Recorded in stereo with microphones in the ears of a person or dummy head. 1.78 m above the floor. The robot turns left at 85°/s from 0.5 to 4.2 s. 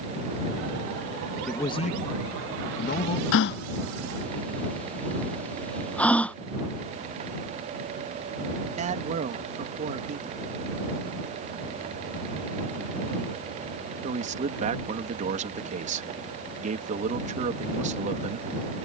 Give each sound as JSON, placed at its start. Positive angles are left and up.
{"t": 1.5, "sound": "a man speaking", "azimuth_deg": 180}
{"t": 3.3, "sound": "a gasp", "side_deg": 80}
{"t": 8.8, "sound": "a man speaking", "side_deg": -40}
{"t": 14.0, "sound": "a man speaking", "side_deg": -40}